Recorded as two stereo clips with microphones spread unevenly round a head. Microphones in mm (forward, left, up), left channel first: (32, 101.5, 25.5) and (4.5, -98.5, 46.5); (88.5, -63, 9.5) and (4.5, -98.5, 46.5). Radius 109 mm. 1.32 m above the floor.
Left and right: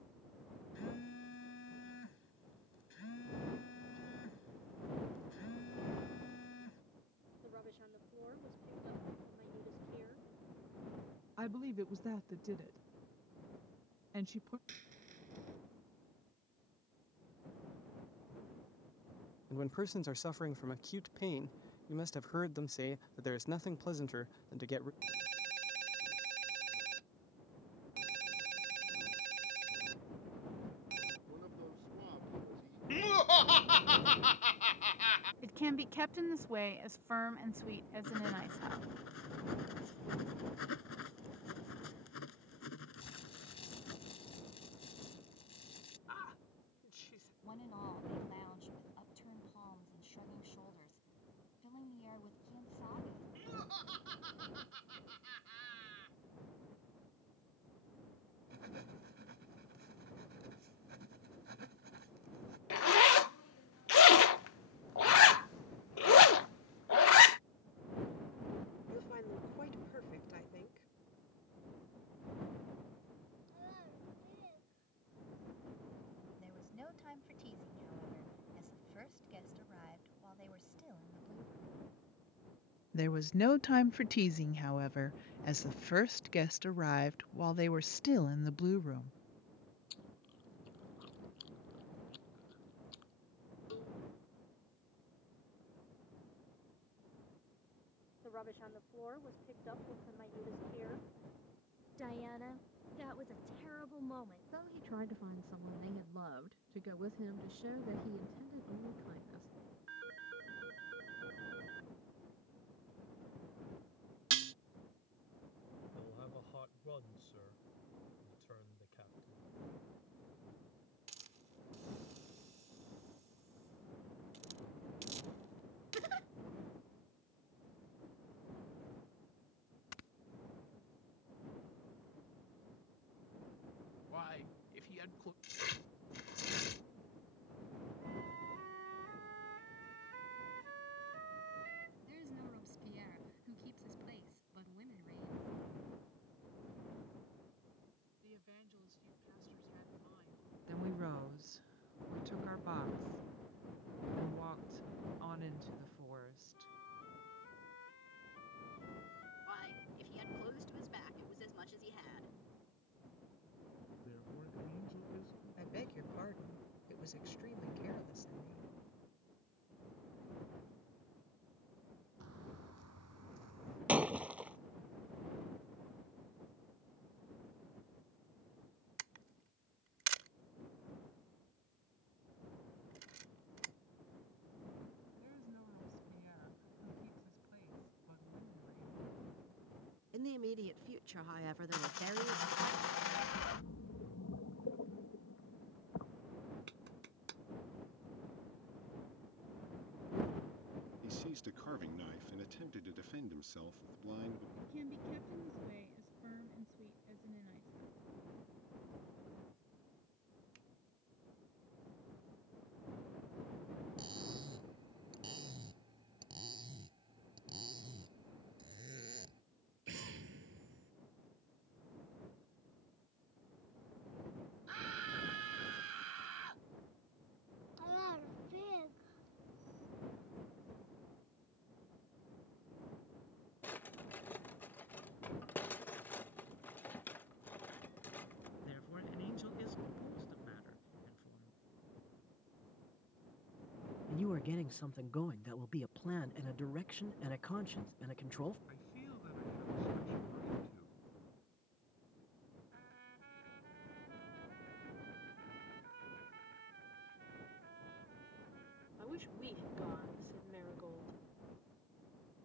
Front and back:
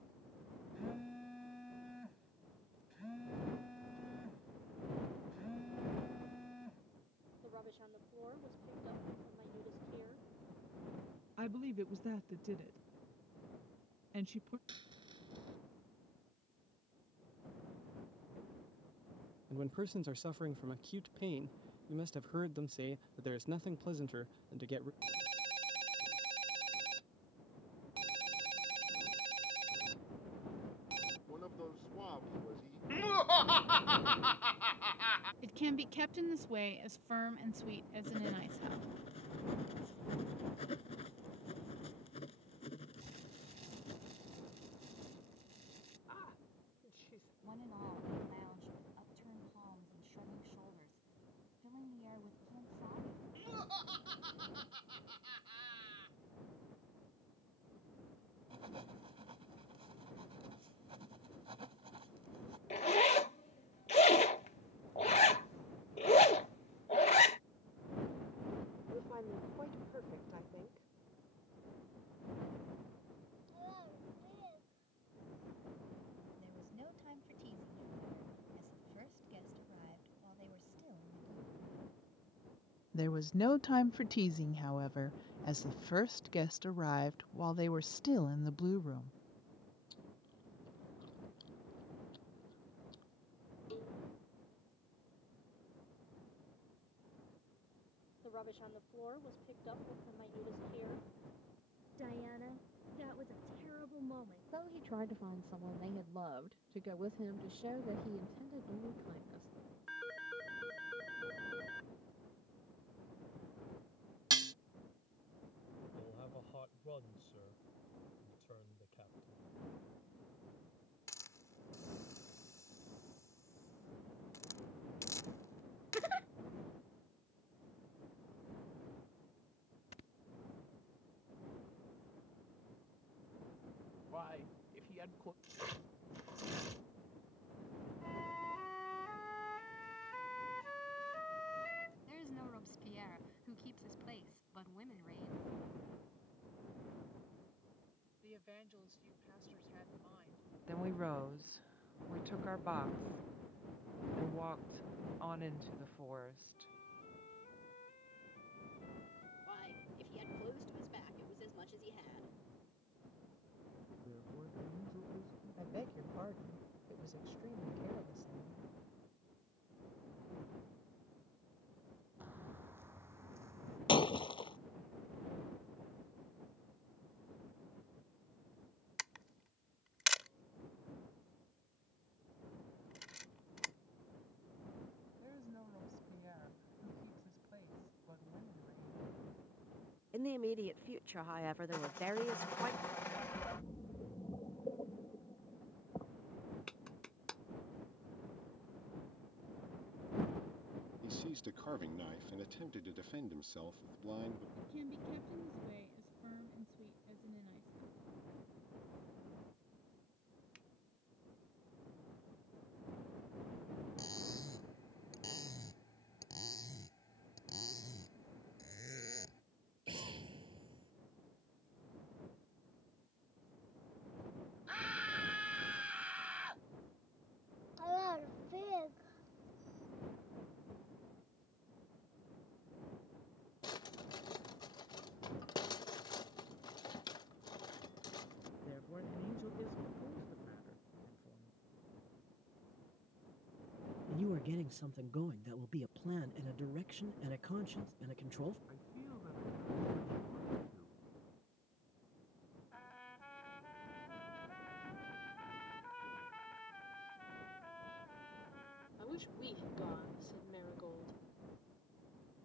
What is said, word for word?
The rubbish on the floor was picked up from Mayuda's care. I believe it was that that did it. And she put... And when persons are suffering from acute pain, you must have heard them say that there is nothing pleasanter than to get rid... One of those swabs was eaten. It can be kept in this way as firm and sweet as in an ice house. Ah! Jeez. One and all, they lounged with upturned palms and shrugging shoulders, filling the air with cold fog. You'll find them quite perfect, I think. There was no time for teasing, however, as the first guest arrived while they were still in the blue room. There was no time for teasing, however, as the first guest arrived while they were still in the blue room. The rubbish on the floor was picked up from Mayuda's care. Diana, that was a terrible moment. So he tried to find someone they had loved to go with him to show that he intended only kindness. You'll have a hot run, sir, returned the captain. Why, if he had clo- There is no Robespierre who keeps his place, but women reign. The evangelist you pastors had in mind. Then we rose, we took our box, and walked on into the forest. Why, if he had clothes to his back, it was as much as he had. Therefore, the angel is... I beg your pardon. It was extremely careless in me. In the immediate future, however, there were various types. He seized a carving knife and attempted to defend himself with blind... It can be kept in this way as firm and sweet as in an ice house. You are getting something going that will be a plan and a direction and a conscience and a control. I feel that I have so much work to do. I wish we had gone, said Marigold.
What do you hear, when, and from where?
0.8 s a phone buzzing: 115° left
7.4 s a woman speaking: 145° right
11.4 s a woman speaking: 175° right
14.7 s a dropped coin: 150° right
19.5 s a man speaking: 145° left
25.0 s a ringtone: 145° right
31.3 s a man speaking: 60° right
32.9 s laughter: 55° left
35.4 s a woman speaking: straight behind
38.0 s writing: 65° left
42.9 s crumpling: 150° left
46.1 s a woman speaking: 100° left
47.4 s a woman speaking: 145° left
53.4 s laughter: 130° right
58.5 s writing: 145° right
62.7 s a zipper: 80° left
68.9 s a woman speaking: 135° left
73.5 s a child speaking: 145° right
76.4 s a woman speaking: 175° left
82.9 s a woman speaking: 45° left
89.9 s chewing: 95° left
93.7 s a cowbell: 55° left
98.2 s a woman speaking: straight ahead
102.0 s a woman speaking: 170° left
104.5 s a woman speaking: 130° right
109.9 s a phone ringing: 70° right
114.3 s dishes clattering: 125° right
116.0 s a man speaking: 50° left
121.1 s a hiss: 50° right
125.9 s a giggle: 75° right
129.9 s snoring: 95° left
134.1 s a man speaking: 115° left
135.4 s tearing paper: 125° left
138.0 s a flute: 65° right
142.1 s a woman speaking: 55° right
148.2 s a woman speaking: 85° right
150.7 s a woman speaking: 75° right
156.5 s a flute: 65° left
159.5 s a man speaking: 60° left
164.0 s a man speaking: 135° left
165.6 s a woman speaking: 130° left
172.2 s footsteps: 100° right; by 173.8 s 105° right
173.9 s breaking glass: 15° right
179.0 s a camera shutter: 85° right
185.2 s a woman speaking: 110° right
190.1 s a woman speaking: 80° right
191.7 s sawing: 90° left
193.2 s a splash: 90° left
196.7 s a clap: 60° right
201.0 s a man speaking: 125° right
204.6 s a woman speaking: 155° right
210.6 s a finger snap: 80° right
214.0 s cutlery clinking: 30° right
219.9 s an explosion: 135° right
224.7 s a scream: 85° right
227.8 s a child speaking: 110° right
233.6 s a drawer: straight ahead
238.6 s a man speaking: 100° left
244.1 s a man speaking: 165° left
248.7 s a man speaking: 125° left
252.7 s a trumpet: 60° right
259.0 s a woman speaking: 20° right